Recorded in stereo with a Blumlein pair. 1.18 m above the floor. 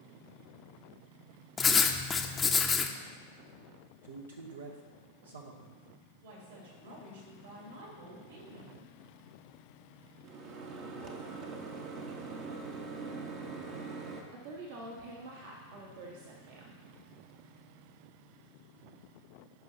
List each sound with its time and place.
1.6 s writing: 15° left, 0.8 m
4.0 s a man speaking: 65° right, 1.1 m
6.2 s a woman speaking: 60° right, 3.5 m
10.2 s a microwave: 40° right, 1.2 m
14.3 s a woman speaking: 50° right, 1.4 m